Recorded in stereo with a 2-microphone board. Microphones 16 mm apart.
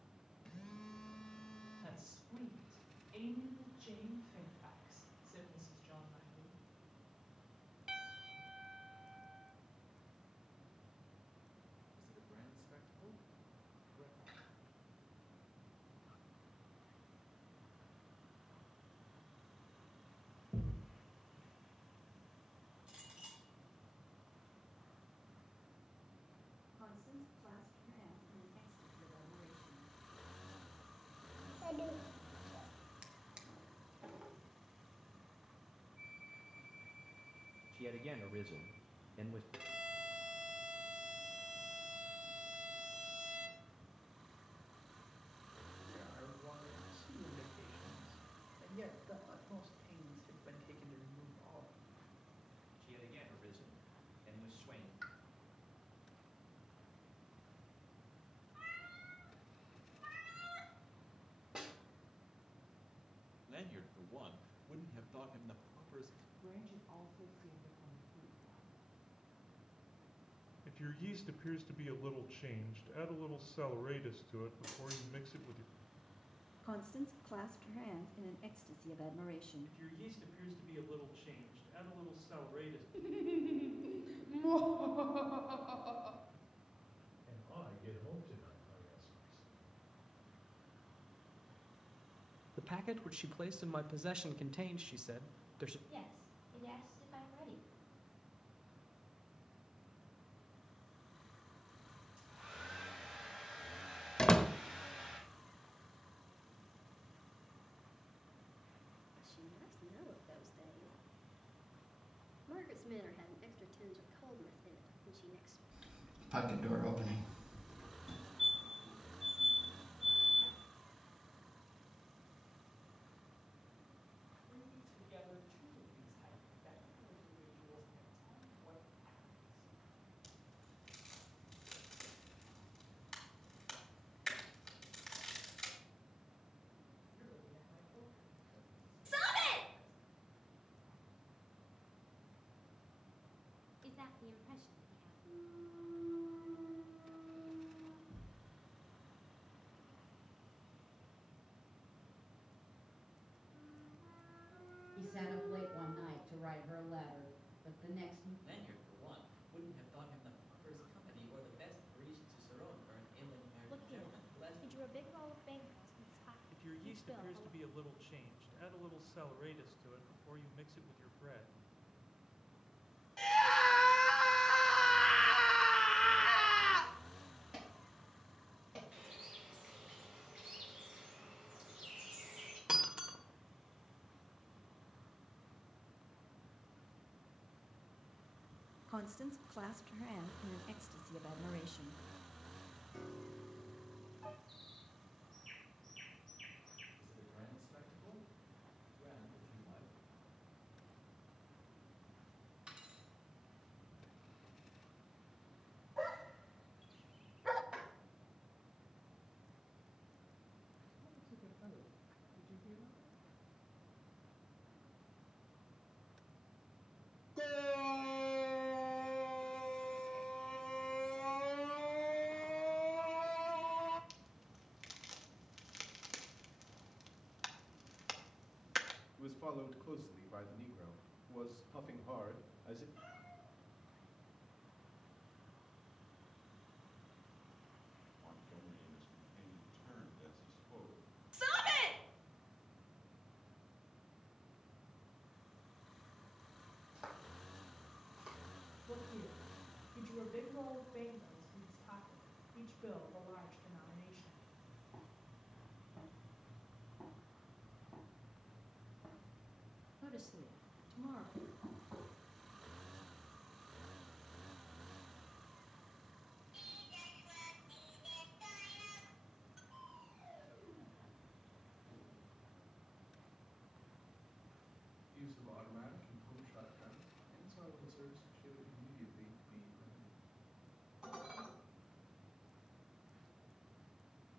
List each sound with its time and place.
0.5 s a phone buzzing: 45° left (ahead or behind), 0.7 m
1.8 s a woman speaking: 45° right (ahead or behind), 5.5 m
7.9 s a piano: 45° right (ahead or behind), 0.5 m
12.0 s a man speaking: 55° right (ahead or behind), 2 m
14.2 s cutlery clinking: 70° right (ahead or behind), 4.5 m
20.5 s a thud: 50° right (ahead or behind), 4 m
22.9 s a clink: 75° right (ahead or behind), 4.5 m
26.8 s a woman speaking: 20° right (ahead or behind), 3 m
31.4 s a child speaking: 40° right (ahead or behind), 1.1 m
33.0 s a drawer: 60° right (ahead or behind), 1.1 m
36.0 s a flute: 70° right (ahead or behind), 2.5 m
37.7 s a man speaking: 60° right (ahead or behind), 0.6 m
39.5 s a violin: 50° right (ahead or behind), 0.8 m
45.9 s a man speaking: 85° right, 3 m
52.8 s a man speaking: 65° right (ahead or behind), 2.5 m
55.0 s a pop: centre (ahead or behind), 1.6 m
58.5 s a cat meowing: 45° right (ahead or behind), 1.6 m
61.5 s a snare drum: 55° right (ahead or behind), 1.7 m
63.5 s a man speaking: 50° right (ahead or behind), 1.1 m
66.4 s a woman speaking: 70° right (ahead or behind), 1.1 m
70.7 s a man speaking: 60° left (ahead or behind), 0.5 m
74.6 s a camera shutter: 35° right (ahead or behind), 4.5 m
76.6 s a woman speaking: 35° left (ahead or behind), 0.5 m
79.6 s a man speaking: 45° right (ahead or behind), 3 m
82.9 s laughter: 30° right (ahead or behind), 1.1 m
87.3 s a man speaking: 65° right (ahead or behind), 3.5 m
92.6 s a man speaking: 70° right (ahead or behind), 0.6 m
95.9 s a woman speaking: 55° right (ahead or behind), 6 m
102.2 s a hair dryer: 75° right (ahead or behind), 5 m
104.2 s a door slam: 55° left (ahead or behind), 0.7 m
109.2 s a woman speaking: 20° right (ahead or behind), 0.9 m
115.7 s a sliding door: 60° right (ahead or behind), 1.4 m
118.1 s a fire alarm: 20° right (ahead or behind), 4 m
124.5 s a man speaking: 20° right (ahead or behind), 4 m
130.2 s a crack: 20° left (ahead or behind), 3 m
137.1 s a man speaking: 60° right (ahead or behind), 3.5 m
139.1 s a shout: 40° right (ahead or behind), 5.5 m
143.8 s a woman speaking: 75° right (ahead or behind), 1.4 m
145.2 s a clunk: 70° right (ahead or behind), 1.2 m
148.1 s a thud: 30° right (ahead or behind), 3.5 m
153.5 s a flute: 70° right (ahead or behind), 4 m
155.0 s a woman speaking: 85° right, 5 m
158.4 s a man speaking: 90° right, 3.5 m
163.7 s a woman speaking: 10° right (ahead or behind), 1.0 m
166.5 s a man speaking: 10° left (ahead or behind), 0.8 m
173.2 s a scream: 25° left (ahead or behind), 1.4 m
177.5 s an alarm: 35° right (ahead or behind), 4 m
178.9 s a bird: 80° right, 5.5 m
182.7 s breaking glass: 40° right (ahead or behind), 1.1 m
188.9 s a woman speaking: 15° right (ahead or behind), 0.6 m
192.9 s a piano: centre (ahead or behind), 0.5 m
194.5 s a bird: 20° left (ahead or behind), 2 m
197.0 s a man speaking: 50° right (ahead or behind), 4 m
202.7 s cutlery clinking: 70° right (ahead or behind), 1.8 m
206.0 s a dog barking: 5° right (ahead or behind), 0.7 m
207.7 s a clap: 80° right, 6 m
211.0 s a woman speaking: 40° right (ahead or behind), 1.3 m
217.4 s a shout: 35° left (ahead or behind), 0.5 m
224.1 s a crack: 5° right (ahead or behind), 0.8 m
229.2 s a man speaking: 15° right (ahead or behind), 1.5 m
232.9 s a cat meowing: 75° right (ahead or behind), 5 m
238.2 s a man speaking: 20° left (ahead or behind), 2.5 m
241.3 s a shout: 60° right (ahead or behind), 1.7 m
246.9 s footsteps: 65° right (ahead or behind), 3 m; by 248.4 s 60° right (ahead or behind), 3.5 m
248.9 s a woman speaking: 20° left (ahead or behind), 2.5 m
254.6 s footsteps: 55° right (ahead or behind), 5 m; by 259.9 s 40° right (ahead or behind), 2.5 m
260.0 s a woman speaking: 40° right (ahead or behind), 2 m
261.3 s knocking: 80° right, 5 m
266.5 s singing: 25° right (ahead or behind), 1.5 m
269.7 s crushing: 75° right (ahead or behind), 3.5 m
275.1 s a man speaking: 70° right (ahead or behind), 5 m
281.0 s dishes clattering: 50° right (ahead or behind), 5.5 m